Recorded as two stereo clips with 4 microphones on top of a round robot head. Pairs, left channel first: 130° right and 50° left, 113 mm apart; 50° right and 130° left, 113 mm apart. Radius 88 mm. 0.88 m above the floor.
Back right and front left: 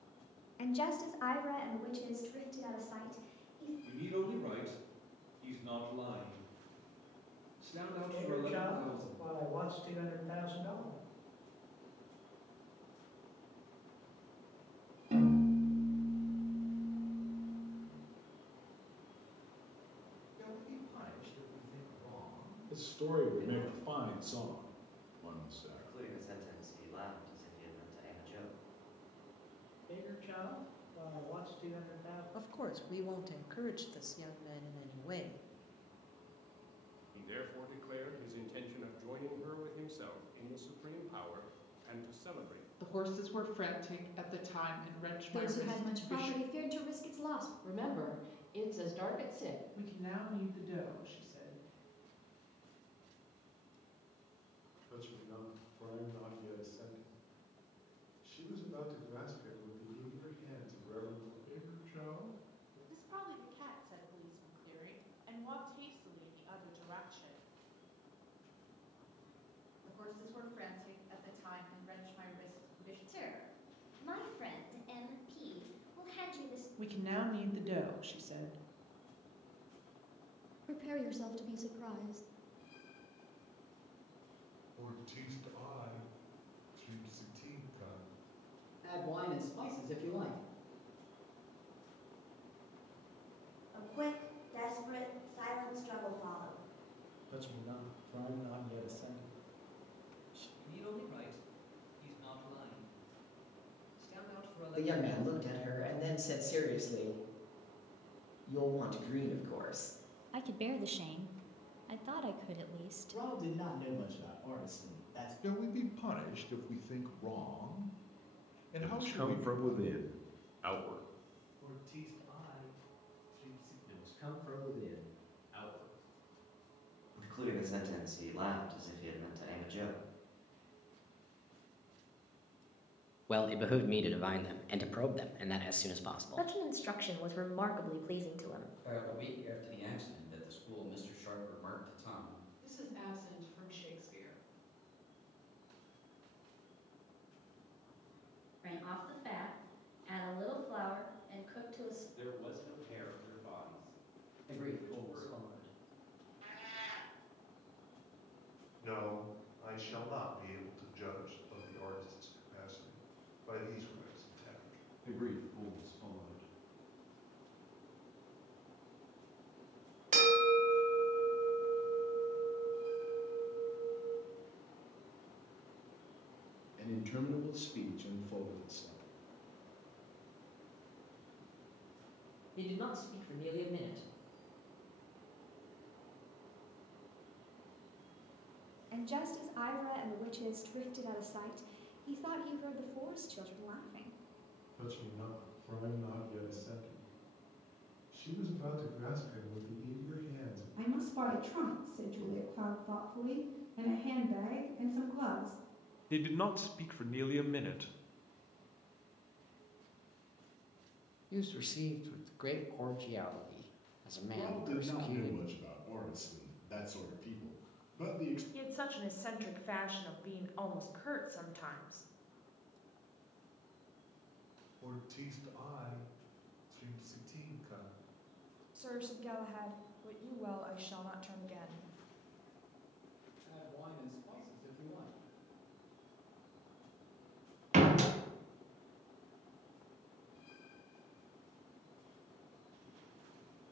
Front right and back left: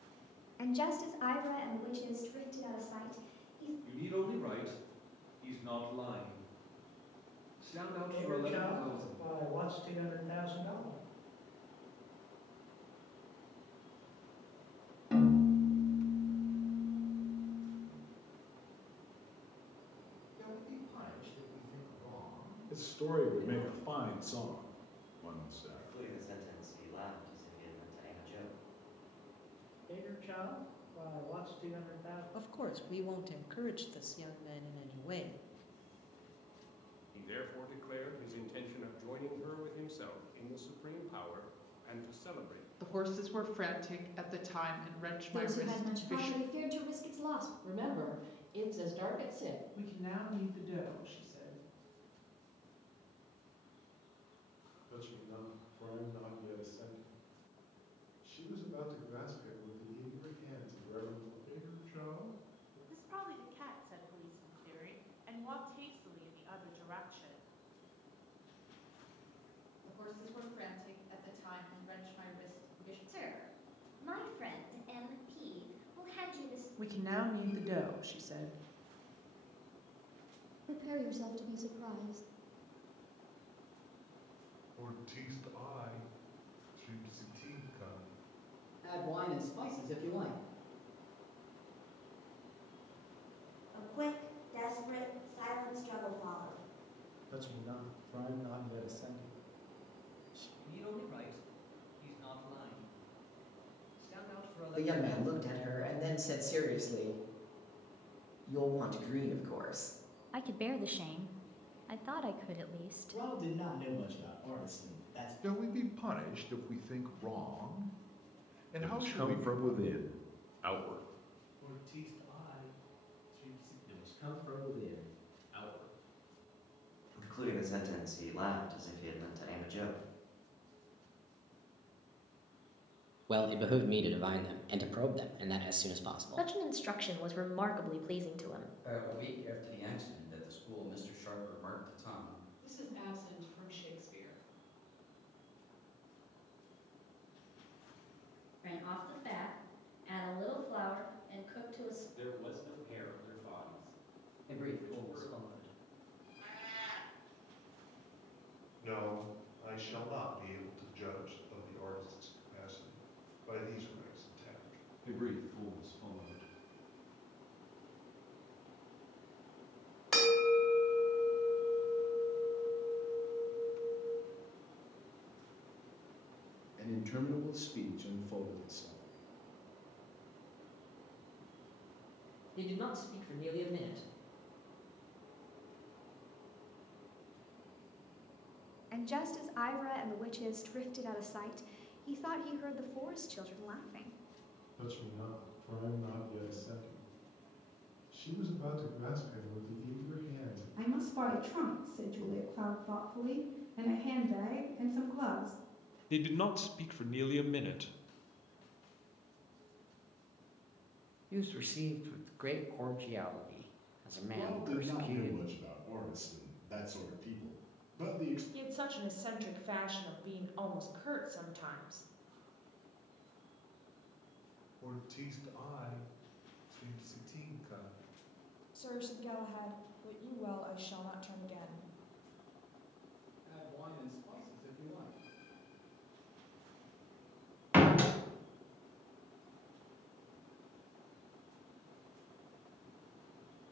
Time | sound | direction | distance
0.6 | a woman speaking | 115° right | 0.6 m
3.8 | a man speaking | 30° left | 1.7 m
8.1 | a man speaking | 55° right | 2.5 m
15.1 | a piano | 40° left | 1.6 m
20.4 | a man speaking | 95° right | 3.5 m
22.7 | a man speaking | 15° left | 1.5 m
25.7 | a man speaking | 45° right | 3 m
29.9 | a man speaking | 115° right | 1.5 m
32.3 | a woman speaking | 80° right | 0.7 m
37.1 | a man speaking | straight ahead | 1.0 m
42.8 | a woman speaking | 135° right | 1.1 m
45.3 | a woman speaking | straight behind | 1.2 m
47.6 | a woman speaking | 150° left | 1.2 m
49.7 | a woman speaking | 80° right | 3.5 m
54.9 | a man speaking | 40° right | 3.5 m
61.5 | a man speaking | 100° right | 3 m
62.9 | a woman speaking | 65° left | 1.1 m
69.8 | a woman speaking | 20° right | 3 m
73.1 | a woman speaking | 160° right | 1.5 m
76.8 | a woman speaking | 70° left | 0.8 m
80.7 | a woman speaking | 135° left | 0.8 m
84.8 | a man speaking | 55° left | 1.5 m
88.8 | a man speaking | 105° right | 1.8 m
93.7 | a woman speaking | 80° right | 3 m
97.3 | a man speaking | 75° left | 1.2 m
100.6 | a man speaking | 125° right | 1.8 m
104.8 | a woman speaking | 115° right | 1.2 m
110.3 | a woman speaking | 55° left | 0.5 m
113.1 | a man speaking | 75° right | 2.5 m
115.4 | a man speaking | 150° right | 0.8 m
118.8 | a man speaking | 90° left | 0.8 m
121.6 | a man speaking | 25° right | 3 m
123.9 | a man speaking | 55° right | 3.5 m
127.2 | a man speaking | 5° left | 1.9 m
133.3 | a man speaking | 155° left | 0.6 m
136.4 | a woman speaking | 120° right | 0.9 m
138.8 | a man speaking | 105° right | 2 m
142.6 | a woman speaking | 45° right | 3.5 m
148.6 | a woman speaking | 45° right | 2.5 m
152.2 | a man speaking | 80° right | 3 m
154.5 | a man speaking | 40° right | 1.7 m
156.4 | a cat meowing | 85° left | 1.1 m
158.8 | a man speaking | 65° right | 3 m
165.1 | a man speaking | 55° right | 3 m
170.1 | a bell | 40° left | 2 m
176.8 | a man speaking | 115° right | 1.3 m
182.6 | a man speaking | 95° right | 1.1 m
188.9 | a woman speaking | 30° left | 0.9 m
194.8 | a man speaking | 15° right | 3 m
200.8 | a woman speaking | 80° left | 1.3 m
206.1 | a man speaking | 55° right | 0.6 m
211.3 | a man speaking | 165° right | 0.8 m
214.3 | a man speaking | 170° right | 1.4 m
218.5 | a woman speaking | 160° left | 1.1 m
224.8 | a man speaking | straight ahead | 1.5 m
228.8 | a woman speaking | 25° right | 1.0 m
233.4 | a man speaking | 85° right | 2.5 m
237.7 | a door slam | 55° left | 0.9 m